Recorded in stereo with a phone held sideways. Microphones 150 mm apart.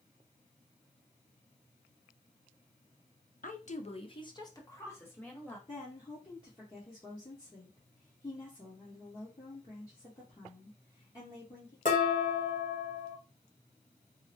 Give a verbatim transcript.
I do believe he's just the crossest man alive. Then, hoping to forget his woes in sleep, he nestled under the low-grown branches of the pine and lay blinking.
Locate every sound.
3.4 s a woman speaking: 65° left (ahead or behind), 0.5 m; by 5.6 s 10° left (ahead or behind), 1.6 m
5.7 s a woman speaking: 20° left (ahead or behind), 1.4 m
11.8 s dishes clattering: 55° left (ahead or behind), 1.8 m